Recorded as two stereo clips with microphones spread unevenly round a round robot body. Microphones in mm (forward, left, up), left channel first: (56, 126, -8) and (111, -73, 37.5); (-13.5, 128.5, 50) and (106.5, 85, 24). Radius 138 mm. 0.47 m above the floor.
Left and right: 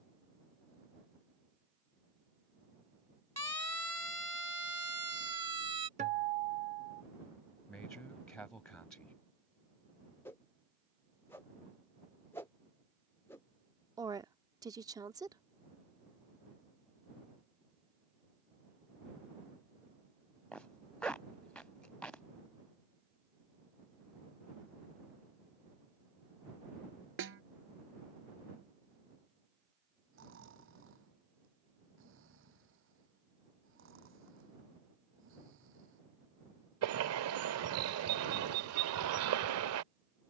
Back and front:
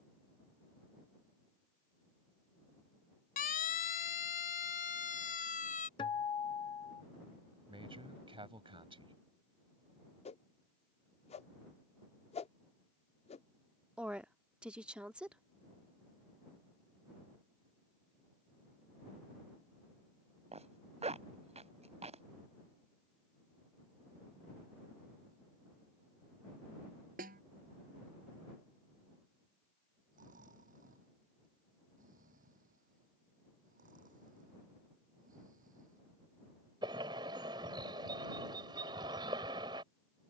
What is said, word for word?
Major Cavalcanti. Or did you chance it?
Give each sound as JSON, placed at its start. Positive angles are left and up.
{"t": 3.4, "sound": "a siren", "azimuth_deg": 180}
{"t": 6.0, "sound": "a guitar", "azimuth_deg": -140}
{"t": 7.7, "sound": "a man speaking", "azimuth_deg": 25}
{"t": 10.2, "sound": "a whoosh", "azimuth_deg": 160}
{"t": 14.0, "sound": "a woman speaking", "azimuth_deg": 5}
{"t": 20.5, "sound": "a zipper", "azimuth_deg": 20}
{"t": 27.2, "sound": "a snare drum", "azimuth_deg": -60}
{"t": 30.1, "sound": "snoring", "azimuth_deg": -55}
{"t": 36.8, "sound": "a bird", "azimuth_deg": -85}